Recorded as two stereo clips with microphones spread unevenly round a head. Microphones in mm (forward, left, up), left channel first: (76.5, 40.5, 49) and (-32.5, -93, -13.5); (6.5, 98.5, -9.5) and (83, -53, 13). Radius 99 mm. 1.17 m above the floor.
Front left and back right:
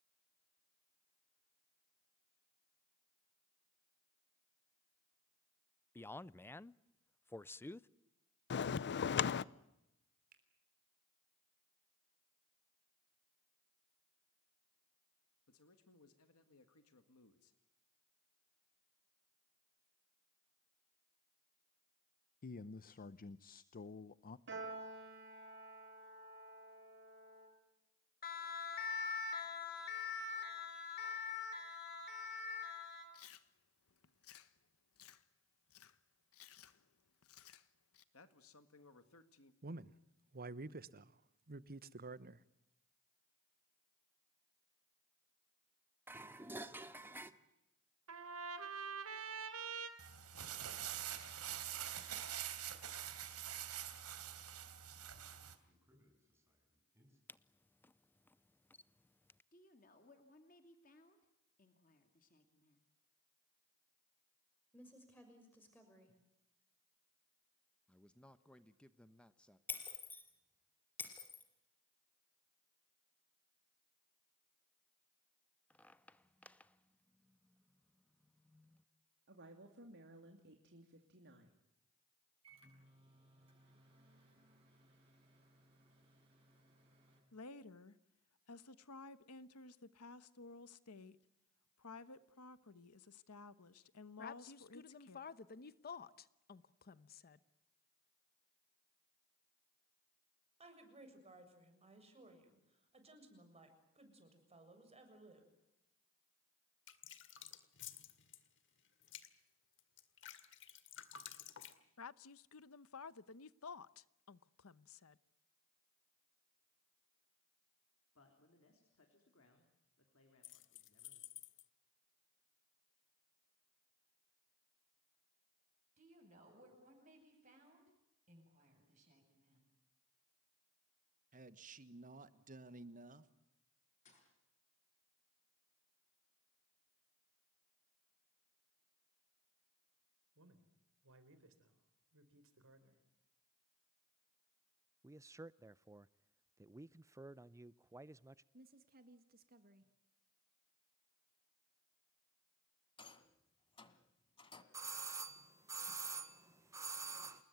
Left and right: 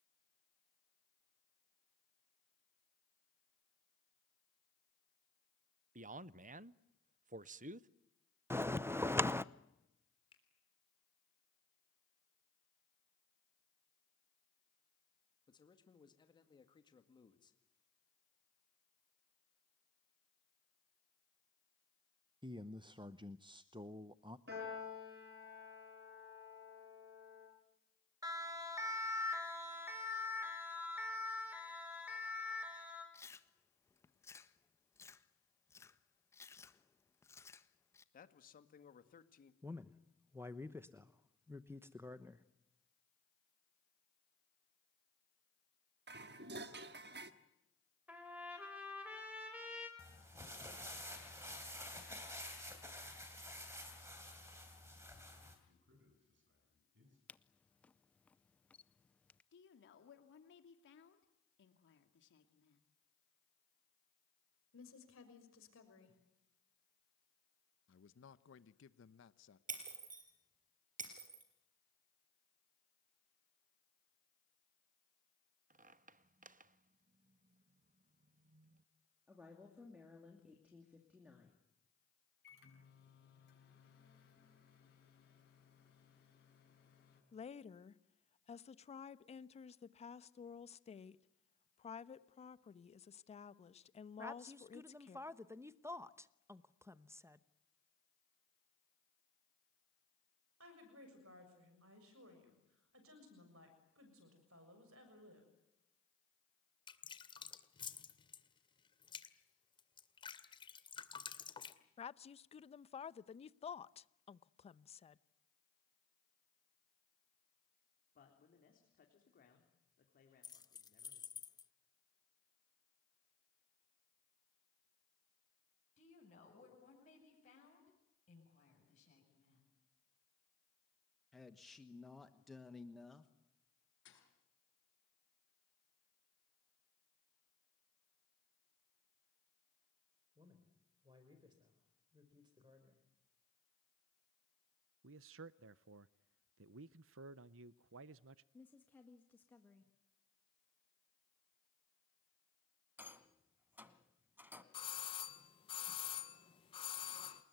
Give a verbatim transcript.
Beyond man, forsooth? But Sir Richmond was evidently a creature of moods. He and the sergeant stole up. That was something over thirteen. Woman, why weepest thou? Repeats the gardener. Do you know where one may be found? Inquired the Shaggy Man. Missus Kevy's discovery. I was not going to give them that sap. Arrival from Maryland, eighteen fifty-nine. Later, as the tribe enters the pastoral state, private property is established and laws Perhaps you for scooted its them care. Farther than you thought, Uncle Clem said. I have a great regard for him, I assure you. A gentleman-like, good sort of fellow as ever lived. Perhaps you scooted them farther than you thought, Uncle Clem said. But when the nest touches the ground, the clay rampart was never moved. Do you know where one may be found? Inquired the Shaggy Man. Had she not done enough? Woman, why weepest thou? Repeats the gardener. We assert, therefore, that we conferred on you quite as much. Missus Kevy's discovery.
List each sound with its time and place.
6.0 s a man speaking: 50° right, 0.6 m
8.5 s a bell: 15° left, 0.7 m
10.3 s a finger snap: 175° right, 3 m
15.5 s a man speaking: 55° left, 2 m
22.4 s a man speaking: 5° left, 0.7 m
24.5 s a piano: 110° right, 9 m
28.2 s a siren: 5° left, 2 m; by 33.0 s 20° left, 6 m
33.1 s chewing: 45° left, 1.5 m
38.1 s a man speaking: 80° left, 2 m
39.6 s a man speaking: 145° right, 1.0 m
46.1 s dishes clattering: 45° right, 1.5 m
48.1 s a trumpet: 145° right, 2.5 m
50.0 s crumpling: 140° right, 3 m
55.7 s a man speaking: 50° right, 8.5 m
57.3 s a camera shutter: 165° left, 0.5 m
59.5 s a woman speaking: 100° left, 2 m
64.7 s a woman speaking: 135° left, 6 m
67.9 s a man speaking: 140° left, 1.0 m
69.7 s breaking glass: 25° right, 4.5 m
75.7 s a squeak: 25° right, 0.9 m
79.3 s a woman speaking: 150° right, 2.5 m
82.4 s a microwave: 165° left, 7.5 m
87.3 s a woman speaking: 60° left, 1.2 m
94.2 s a woman speaking: 10° left, 0.9 m
100.6 s a woman speaking: 75° right, 7 m
106.9 s dripping: 50° left, 2 m
112.0 s a woman speaking: 60° left, 0.8 m
118.2 s a man speaking: 80° left, 4 m
120.4 s keys jangling: 45° left, 0.8 m
126.0 s a woman speaking: 175° left, 7.5 m
131.3 s a man speaking: 160° right, 1.4 m
134.1 s a thud: 105° left, 6.5 m
140.3 s a man speaking: 135° right, 3.5 m
145.0 s a man speaking: 60° right, 0.5 m
148.5 s a woman speaking: 165° right, 1.8 m
153.0 s a rattle: 10° left, 1.7 m
154.7 s a doorbell: 170° left, 1.5 m